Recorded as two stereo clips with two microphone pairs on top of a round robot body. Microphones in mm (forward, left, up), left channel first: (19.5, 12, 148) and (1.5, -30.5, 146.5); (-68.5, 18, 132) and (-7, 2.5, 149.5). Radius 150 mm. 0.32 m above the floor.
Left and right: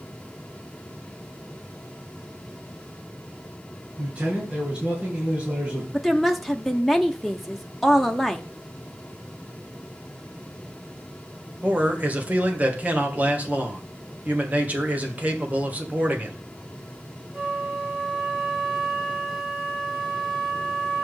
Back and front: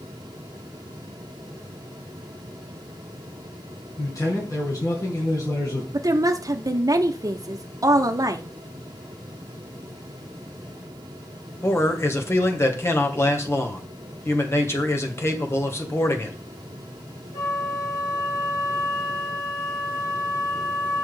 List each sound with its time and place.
4.0 s a man speaking: 175° right, 3.5 m
5.9 s a woman speaking: 25° right, 1.1 m
11.6 s a man speaking: 165° right, 2.5 m
17.3 s a flute: 165° left, 7 m